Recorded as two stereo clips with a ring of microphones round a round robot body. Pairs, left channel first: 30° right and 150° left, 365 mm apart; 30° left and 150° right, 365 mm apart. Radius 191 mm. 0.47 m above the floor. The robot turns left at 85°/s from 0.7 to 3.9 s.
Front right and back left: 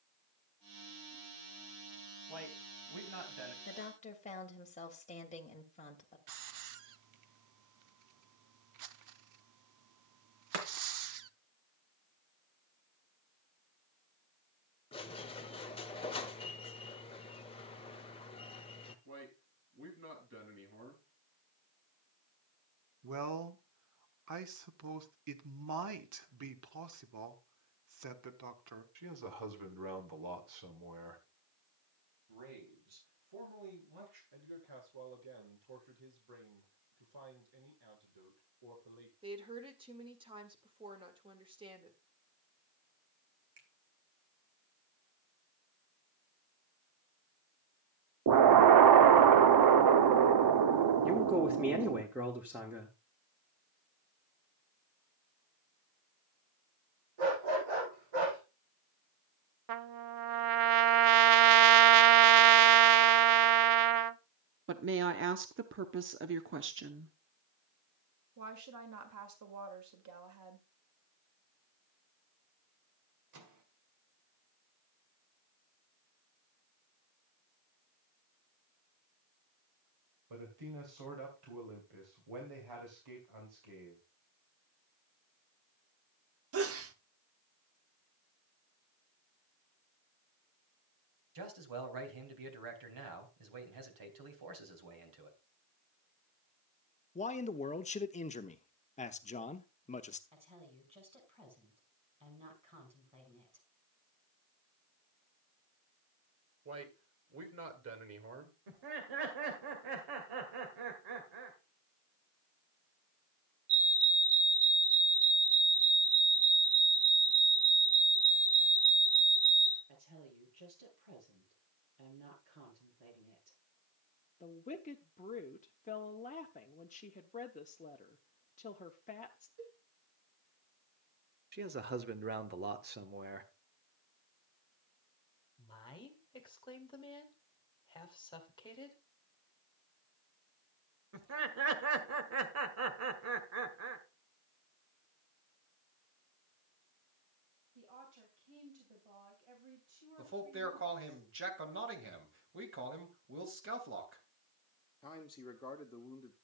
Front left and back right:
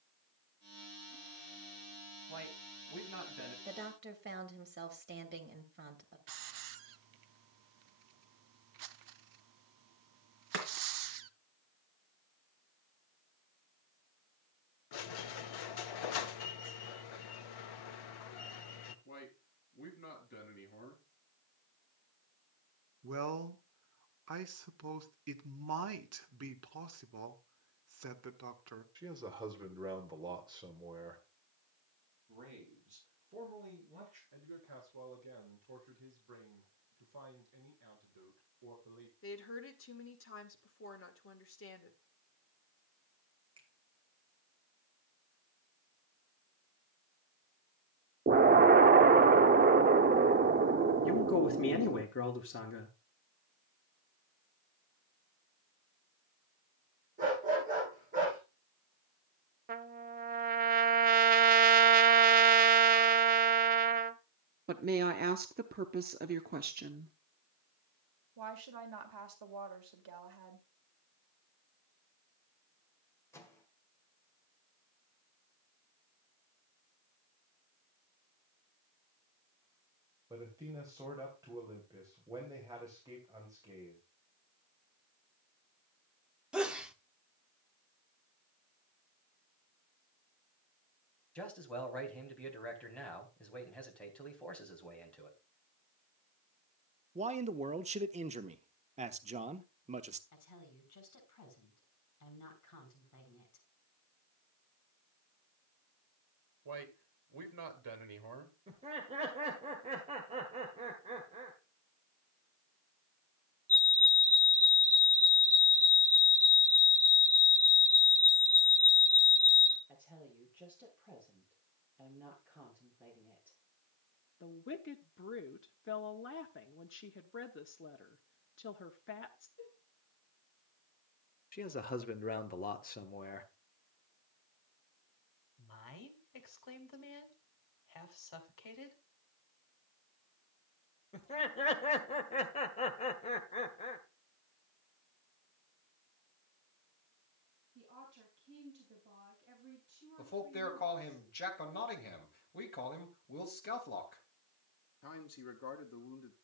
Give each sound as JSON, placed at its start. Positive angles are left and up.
{"t": 2.3, "sound": "a man speaking", "azimuth_deg": -115, "distance_m": 4.5}
{"t": 3.6, "sound": "a woman speaking", "azimuth_deg": -75, "distance_m": 1.5}
{"t": 6.3, "sound": "a hiss", "azimuth_deg": -175, "distance_m": 0.6}
{"t": 10.5, "sound": "chopping", "azimuth_deg": 150, "distance_m": 3.0}
{"t": 14.9, "sound": "a squeak", "azimuth_deg": 45, "distance_m": 0.9}
{"t": 19.1, "sound": "a man speaking", "azimuth_deg": 95, "distance_m": 4.0}
{"t": 23.0, "sound": "a man speaking", "azimuth_deg": 175, "distance_m": 1.2}
{"t": 28.9, "sound": "a man speaking", "azimuth_deg": 135, "distance_m": 2.5}
{"t": 32.3, "sound": "a man speaking", "azimuth_deg": 140, "distance_m": 7.5}
{"t": 34.3, "sound": "a man speaking", "azimuth_deg": 175, "distance_m": 9.5}
{"t": 39.2, "sound": "a woman speaking", "azimuth_deg": 75, "distance_m": 2.0}
{"t": 43.6, "sound": "a finger snap", "azimuth_deg": 135, "distance_m": 2.5}
{"t": 48.3, "sound": "an explosion", "azimuth_deg": 150, "distance_m": 0.8}
{"t": 51.0, "sound": "a man speaking", "azimuth_deg": 65, "distance_m": 1.6}
{"t": 57.2, "sound": "a dog barking", "azimuth_deg": 140, "distance_m": 5.5}
{"t": 59.7, "sound": "a trumpet", "azimuth_deg": 145, "distance_m": 0.5}
{"t": 64.7, "sound": "a woman speaking", "azimuth_deg": 170, "distance_m": 0.8}
{"t": 68.4, "sound": "a woman speaking", "azimuth_deg": -170, "distance_m": 1.7}
{"t": 73.3, "sound": "a microwave", "azimuth_deg": 110, "distance_m": 1.9}
{"t": 80.3, "sound": "a man speaking", "azimuth_deg": 130, "distance_m": 3.0}
{"t": 86.5, "sound": "a sneeze", "azimuth_deg": 125, "distance_m": 1.1}
{"t": 91.3, "sound": "a man speaking", "azimuth_deg": 115, "distance_m": 3.0}
{"t": 97.2, "sound": "a man speaking", "azimuth_deg": -90, "distance_m": 0.9}
{"t": 100.3, "sound": "a woman speaking", "azimuth_deg": 75, "distance_m": 6.0}
{"t": 106.7, "sound": "a man speaking", "azimuth_deg": -165, "distance_m": 2.5}
{"t": 108.7, "sound": "laughter", "azimuth_deg": 135, "distance_m": 2.0}
{"t": 113.7, "sound": "a fire alarm", "azimuth_deg": 130, "distance_m": 8.5}
{"t": 119.9, "sound": "a woman speaking", "azimuth_deg": 125, "distance_m": 8.0}
{"t": 124.4, "sound": "a woman speaking", "azimuth_deg": 20, "distance_m": 0.9}
{"t": 129.6, "sound": "a cowbell", "azimuth_deg": 95, "distance_m": 5.5}
{"t": 131.5, "sound": "a man speaking", "azimuth_deg": 90, "distance_m": 1.1}
{"t": 135.6, "sound": "a woman speaking", "azimuth_deg": 45, "distance_m": 2.0}
{"t": 141.1, "sound": "laughter", "azimuth_deg": 100, "distance_m": 1.9}
{"t": 147.8, "sound": "a woman speaking", "azimuth_deg": 150, "distance_m": 3.5}
{"t": 150.2, "sound": "a man speaking", "azimuth_deg": 95, "distance_m": 3.0}
{"t": 155.0, "sound": "a man speaking", "azimuth_deg": 40, "distance_m": 1.2}